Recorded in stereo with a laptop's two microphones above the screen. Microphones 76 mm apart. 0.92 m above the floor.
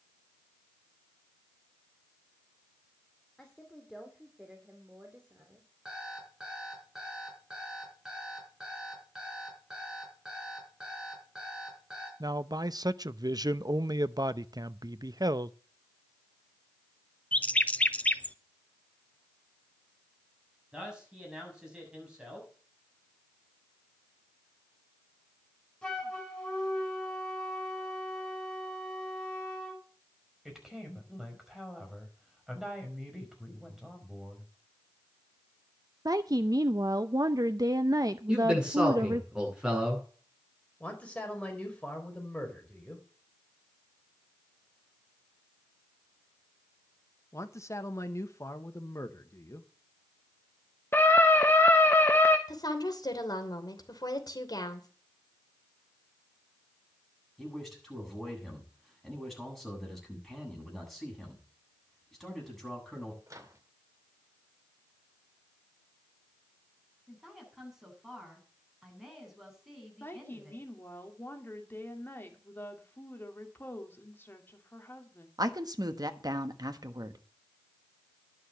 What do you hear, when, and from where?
3.4 s a woman speaking: 10° left (ahead or behind), 2.5 m; by 5.7 s 35° right (ahead or behind), 2.5 m
5.8 s an alarm clock: 10° right (ahead or behind), 5.5 m
12.2 s a man speaking: 55° right (ahead or behind), 0.5 m
17.3 s a bird: 20° left (ahead or behind), 0.7 m
20.7 s a man speaking: 10° right (ahead or behind), 6.5 m
25.8 s a flute: 10° left (ahead or behind), 7.5 m
30.4 s a woman speaking: 5° right (ahead or behind), 5 m
36.0 s a woman speaking: 50° right (ahead or behind), 0.5 m
38.3 s a man speaking: 10° right (ahead or behind), 8 m
40.8 s a man speaking: 15° left (ahead or behind), 5 m
47.3 s a man speaking: 40° left (ahead or behind), 1.1 m
50.9 s a scream: 30° left (ahead or behind), 0.8 m
52.5 s a woman speaking: 55° left (ahead or behind), 2.5 m
57.4 s a man speaking: centre (ahead or behind), 8.5 m
63.3 s a microwave: 45° right (ahead or behind), 2 m
67.1 s a woman speaking: 5° right (ahead or behind), 8.5 m
70.0 s a woman speaking: 30° left (ahead or behind), 3 m
75.4 s a woman speaking: 55° right (ahead or behind), 1.3 m